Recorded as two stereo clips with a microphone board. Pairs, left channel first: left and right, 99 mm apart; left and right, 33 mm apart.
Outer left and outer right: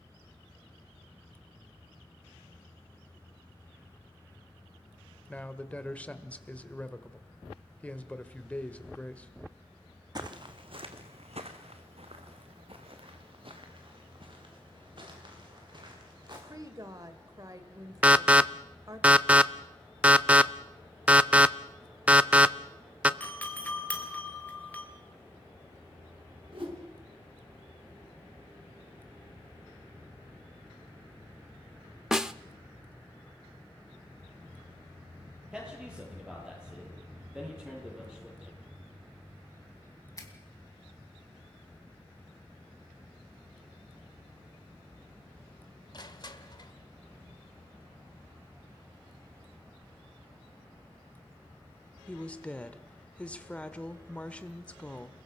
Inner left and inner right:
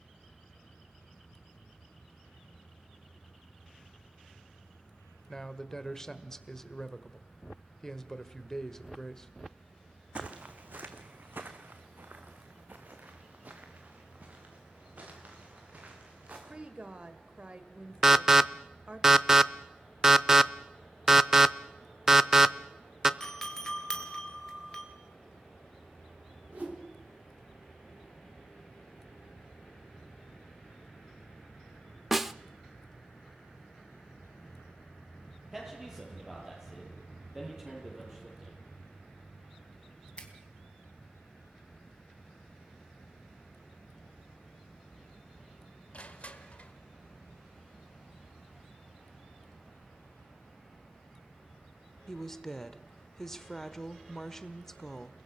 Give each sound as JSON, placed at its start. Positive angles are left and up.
{"t": 5.3, "sound": "a man speaking", "side_deg": 15, "distance_m": 1.6}
{"t": 10.2, "sound": "footsteps", "side_deg": -45, "distance_m": 1.9}
{"t": 16.5, "sound": "a woman speaking", "side_deg": -35, "distance_m": 1.8}
{"t": 18.0, "sound": "an alarm", "side_deg": -15, "distance_m": 0.6}
{"t": 23.2, "sound": "a doorbell", "side_deg": 15, "distance_m": 3.0}
{"t": 26.5, "sound": "a whoosh", "side_deg": -60, "distance_m": 5.0}
{"t": 32.1, "sound": "a snare drum", "side_deg": -5, "distance_m": 0.6}
{"t": 35.5, "sound": "a man speaking", "side_deg": -10, "distance_m": 9.5}
{"t": 40.2, "sound": "a finger snap", "side_deg": 35, "distance_m": 2.5}
{"t": 45.9, "sound": "crushing", "side_deg": 45, "distance_m": 1.4}
{"t": 52.1, "sound": "a woman speaking", "side_deg": 10, "distance_m": 1.4}